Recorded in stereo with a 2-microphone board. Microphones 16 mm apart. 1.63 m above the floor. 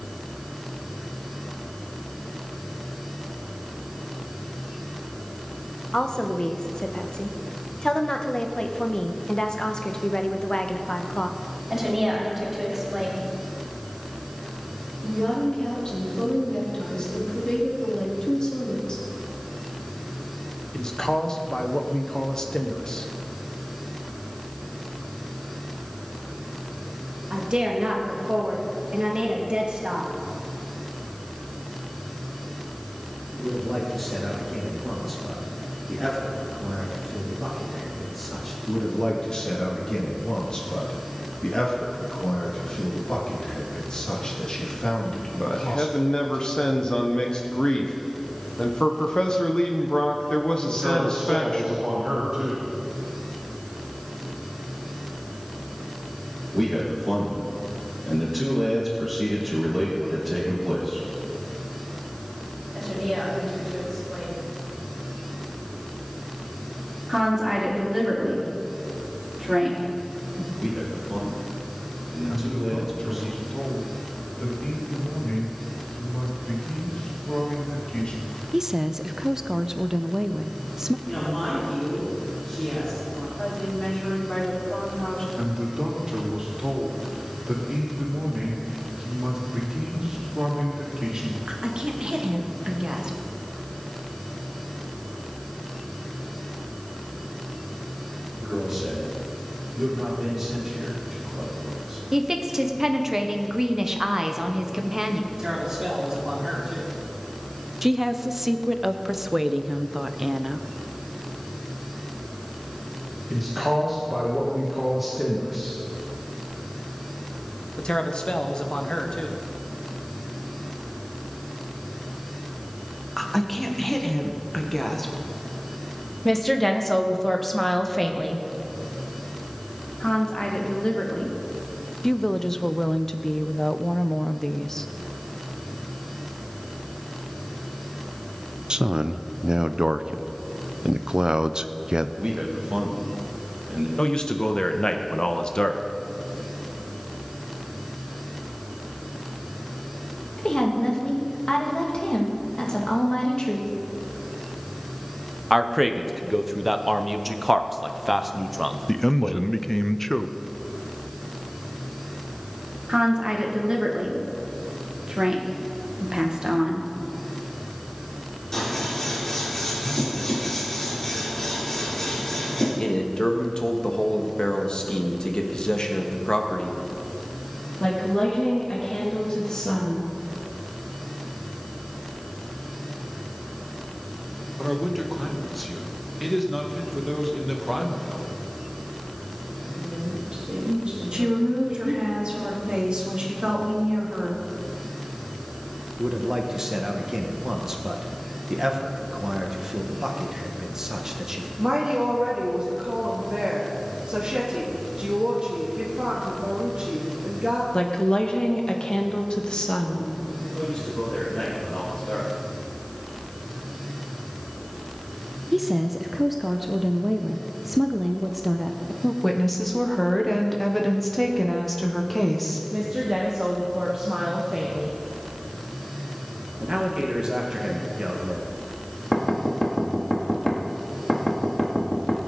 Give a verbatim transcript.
Also, Louise, said Patsy, tell them not to lay a plate for me, and ask Oscar to be ready with the wagon at five o'clock. Antonia undertook to explain. Young Captain flowing neckties that pervaded the lake to its limits. It's caused by what we call a stimulus. I dare not go forward, and I made a dead stop. We would like to set out again at once, but the effort required to fill the bucket had such. We would have liked to set out again at once, but the effort required to fill the bucket had been such that she found it But impossible. Heaven never sends unmixed grief. And for Professor Liedenbrock, there was a satisfaction upon her, too. We had fun, and the two lads proceeded to relate what had taken place. Antonia undertook to explain. Hans eyed it deliberately, drank. We had fun, and the two lads proceeded to told that in the morning we must begin growing the kitchen. He says if Coast Guards were done away with, sm- You know, my view, she asked, has been measured by the farmhouse. And the doctor was told that in the morning he must begin scrubbing the kitchen. I can't hit him, I gasped. The girl said, you have not been sent here to club boys. He fixed his penetrating greenish eyes on his companion. Terrible spell was upon her, too. She has the secret of persuading him, thought Anna. It's caused by what we call a stimulus. The terrible spell was upon her, too. I can't hit him, I gasped. Mister Dennis Oglethorpe smiled faintly. Hans eyed it deliberately. Few villages were willing to be without one or more of these. Sun now darkened, and the clouds gathered. We had fun, and no use to go there at night when all is dark. If he hadn't left me, I'd have left him. That's an almighty truth. Our Kragans could go through that army of Jakarks like fast neutrons. The engine became choked. Hans eyed it deliberately, drank, and passed on. In it, Durban told the whole of Barrel's scheme to get possession of the property. Like lightning a candle to the sun. But our winter climate is here. It is not fit for those in the prime of health. She removed her hands from her face when she felt me near her. Would have liked to set out again at once, but the effort required to fill the bucket had been such that she... Mighty already was the call of Bear, Sacchetti, Giorgi, Gifati, Barucci, and God... Like lighting a candle to the sun. No used to go there at night when all is dark. He says if Coast Guards were done away with, smuggling would start up. Witnesses were heard and evidence taken as to her case. Mister Dennis Oglethorpe smiled faintly. An alligator is after him, young man.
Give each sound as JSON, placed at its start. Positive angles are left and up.
{"t": 5.9, "sound": "a woman speaking", "side_deg": 55, "distance_m": 1.0}
{"t": 11.7, "sound": "a woman speaking", "side_deg": -20, "distance_m": 4.5}
{"t": 15.0, "sound": "a woman speaking", "side_deg": 60, "distance_m": 3.5}
{"t": 20.7, "sound": "a man speaking", "side_deg": 40, "distance_m": 1.2}
{"t": 27.3, "sound": "a woman speaking", "side_deg": -80, "distance_m": 2.0}
{"t": 33.4, "sound": "a man speaking", "side_deg": 0, "distance_m": 3.5}
{"t": 38.7, "sound": "a man speaking", "side_deg": 55, "distance_m": 2.0}
{"t": 45.4, "sound": "a man speaking", "side_deg": 60, "distance_m": 1.1}
{"t": 50.7, "sound": "a man speaking", "side_deg": -55, "distance_m": 3.0}
{"t": 56.5, "sound": "a man speaking", "side_deg": 5, "distance_m": 4.0}
{"t": 62.7, "sound": "a woman speaking", "side_deg": 5, "distance_m": 6.0}
{"t": 67.1, "sound": "a woman speaking", "side_deg": -20, "distance_m": 4.0}
{"t": 70.6, "sound": "a man speaking", "side_deg": -5, "distance_m": 2.0}
{"t": 72.3, "sound": "a man speaking", "side_deg": 85, "distance_m": 3.0}
{"t": 78.5, "sound": "a woman speaking", "side_deg": -25, "distance_m": 0.6}
{"t": 81.1, "sound": "a woman speaking", "side_deg": 25, "distance_m": 4.0}
{"t": 83.4, "sound": "a woman speaking", "side_deg": 60, "distance_m": 4.5}
{"t": 85.4, "sound": "a man speaking", "side_deg": -40, "distance_m": 3.0}
{"t": 91.5, "sound": "a woman speaking", "side_deg": -60, "distance_m": 1.7}
{"t": 98.4, "sound": "a man speaking", "side_deg": -15, "distance_m": 5.0}
{"t": 102.1, "sound": "a woman speaking", "side_deg": -25, "distance_m": 0.9}
{"t": 105.3, "sound": "a man speaking", "side_deg": -40, "distance_m": 4.5}
{"t": 107.8, "sound": "a woman speaking", "side_deg": -15, "distance_m": 0.7}
{"t": 113.3, "sound": "a man speaking", "side_deg": -10, "distance_m": 1.7}
{"t": 117.8, "sound": "a man speaking", "side_deg": 75, "distance_m": 1.3}
{"t": 123.2, "sound": "a woman speaking", "side_deg": 10, "distance_m": 1.5}
{"t": 126.2, "sound": "a woman speaking", "side_deg": 10, "distance_m": 1.3}
{"t": 130.0, "sound": "a woman speaking", "side_deg": 75, "distance_m": 2.0}
{"t": 132.0, "sound": "a woman speaking", "side_deg": 25, "distance_m": 0.6}
{"t": 138.7, "sound": "a man speaking", "side_deg": -50, "distance_m": 0.5}
{"t": 142.2, "sound": "a man speaking", "side_deg": -85, "distance_m": 1.9}
{"t": 144.0, "sound": "a man speaking", "side_deg": 60, "distance_m": 1.0}
{"t": 150.4, "sound": "a woman speaking", "side_deg": 65, "distance_m": 2.5}
{"t": 155.5, "sound": "a man speaking", "side_deg": -5, "distance_m": 0.8}
{"t": 158.9, "sound": "a man speaking", "side_deg": 20, "distance_m": 0.5}
{"t": 162.9, "sound": "a woman speaking", "side_deg": -50, "distance_m": 1.9}
{"t": 168.5, "sound": "scissors", "side_deg": 30, "distance_m": 3.5}
{"t": 172.8, "sound": "a man speaking", "side_deg": 60, "distance_m": 1.5}
{"t": 177.8, "sound": "a woman speaking", "side_deg": 55, "distance_m": 2.5}
{"t": 184.6, "sound": "a man speaking", "side_deg": 0, "distance_m": 1.6}
{"t": 189.7, "sound": "a woman speaking", "side_deg": -85, "distance_m": 3.0}
{"t": 191.1, "sound": "a woman speaking", "side_deg": -75, "distance_m": 3.5}
{"t": 196.0, "sound": "a man speaking", "side_deg": -35, "distance_m": 1.3}
{"t": 201.6, "sound": "a woman speaking", "side_deg": -55, "distance_m": 3.0}
{"t": 207.7, "sound": "a woman speaking", "side_deg": 70, "distance_m": 1.6}
{"t": 210.6, "sound": "a man speaking", "side_deg": 65, "distance_m": 4.5}
{"t": 215.5, "sound": "a woman speaking", "side_deg": -5, "distance_m": 0.6}
{"t": 219.2, "sound": "a woman speaking", "side_deg": 10, "distance_m": 1.0}
{"t": 222.7, "sound": "a woman speaking", "side_deg": -30, "distance_m": 1.3}
{"t": 226.6, "sound": "a man speaking", "side_deg": -60, "distance_m": 1.4}
{"t": 229.1, "sound": "knocking", "side_deg": 30, "distance_m": 1.5}